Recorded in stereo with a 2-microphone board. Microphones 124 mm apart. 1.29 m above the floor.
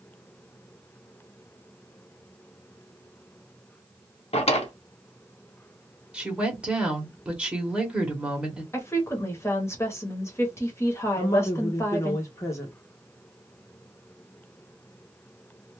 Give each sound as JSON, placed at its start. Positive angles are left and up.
{"t": 4.3, "sound": "a drawer", "side_deg": 55, "distance_m": 0.7}
{"t": 6.1, "sound": "a woman speaking", "side_deg": -10, "distance_m": 0.9}
{"t": 8.7, "sound": "a woman speaking", "side_deg": 20, "distance_m": 1.0}
{"t": 11.2, "sound": "a woman speaking", "side_deg": 25, "distance_m": 0.8}